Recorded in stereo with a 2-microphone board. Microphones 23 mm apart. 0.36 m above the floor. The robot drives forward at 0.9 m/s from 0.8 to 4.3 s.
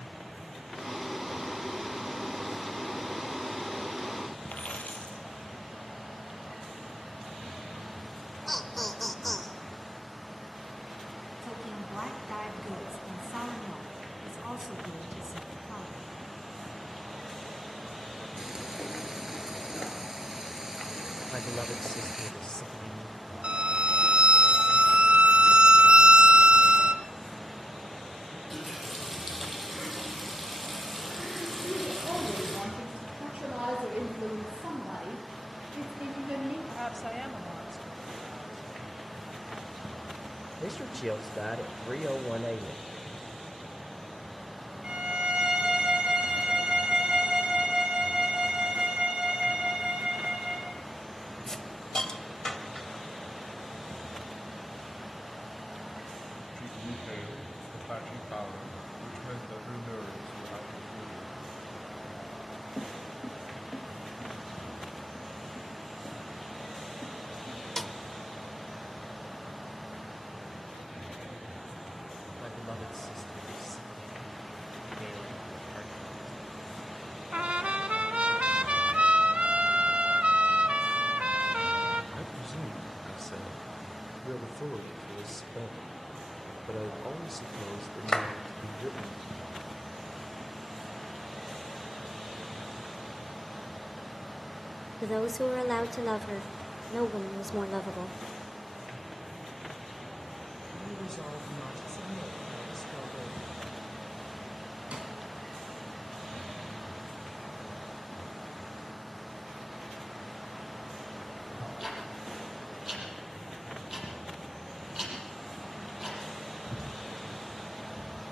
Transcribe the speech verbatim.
Cooking black dyed goods in sour milk is also good to set the color. My beloved sister is sickening. Perhaps I am a monster. Mister Chills died at three oh one a m Treatment paid the patching powder, which meant that her nerves were out of fluid. Beloved sisters, daily I presume, I said, your authority was spent, but I had always supposed the note to be written. For those who were allowed to love her, no woman was more lovable. I resolved not to submit.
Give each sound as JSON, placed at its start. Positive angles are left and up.
{"t": 4.5, "sound": "a dropped coin", "side_deg": 85, "distance_m": 2.0}
{"t": 8.5, "sound": "laughter", "side_deg": 10, "distance_m": 1.4}
{"t": 11.4, "sound": "a woman speaking", "side_deg": -20, "distance_m": 3.5}
{"t": 18.4, "sound": "frying", "side_deg": -25, "distance_m": 1.8}
{"t": 21.3, "sound": "a man speaking", "side_deg": 35, "distance_m": 0.9}
{"t": 23.4, "sound": "a violin", "side_deg": -55, "distance_m": 0.6}
{"t": 28.3, "sound": "a running tap", "side_deg": -5, "distance_m": 8.5}
{"t": 31.6, "sound": "a woman speaking", "side_deg": -65, "distance_m": 6.5}
{"t": 36.7, "sound": "a woman speaking", "side_deg": 10, "distance_m": 1.5}
{"t": 40.6, "sound": "a man speaking", "side_deg": 10, "distance_m": 1.0}
{"t": 44.8, "sound": "a violin", "side_deg": -45, "distance_m": 3.0}
{"t": 51.5, "sound": "a hiss", "side_deg": 25, "distance_m": 1.3}
{"t": 56.6, "sound": "a man speaking", "side_deg": 40, "distance_m": 2.0}
{"t": 62.8, "sound": "footsteps", "side_deg": 45, "distance_m": 0.6}
{"t": 67.8, "sound": "a snare drum", "side_deg": 20, "distance_m": 0.5}
{"t": 72.4, "sound": "a man speaking", "side_deg": 15, "distance_m": 1.8}
{"t": 77.3, "sound": "a trumpet", "side_deg": -70, "distance_m": 0.7}
{"t": 82.1, "sound": "a man speaking", "side_deg": 15, "distance_m": 1.4}
{"t": 88.1, "sound": "a clap", "side_deg": 30, "distance_m": 1.8}
{"t": 95.0, "sound": "a woman speaking", "side_deg": 0, "distance_m": 0.8}
{"t": 100.7, "sound": "a woman speaking", "side_deg": 25, "distance_m": 1.3}
{"t": 104.9, "sound": "a snare drum", "side_deg": -60, "distance_m": 3.5}
{"t": 111.5, "sound": "ticking", "side_deg": -35, "distance_m": 7.0}
{"t": 116.7, "sound": "breathing", "side_deg": 25, "distance_m": 0.5}